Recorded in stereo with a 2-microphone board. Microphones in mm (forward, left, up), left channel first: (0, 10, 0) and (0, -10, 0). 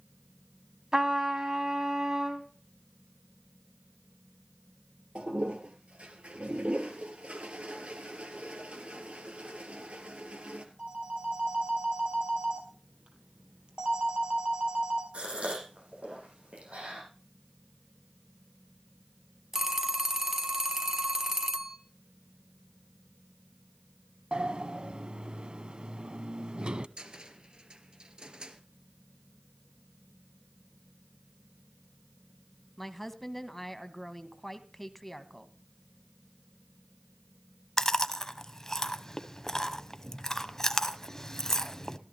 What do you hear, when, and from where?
0.9 s a trumpet: 30° right (ahead or behind), 1.6 m
5.2 s a toilet flushing: 70° right (ahead or behind), 2.5 m
10.8 s a phone ringing: 55° right (ahead or behind), 3.5 m
15.1 s a gasp: 75° right (ahead or behind), 8.5 m
19.5 s a phone ringing: 20° right (ahead or behind), 0.8 m
24.3 s a sliding door: 45° right (ahead or behind), 0.5 m
27.0 s a cupboard door: 45° right (ahead or behind), 1.5 m
32.8 s a woman speaking: 10° left (ahead or behind), 1.2 m
37.8 s chewing: 25° left (ahead or behind), 0.9 m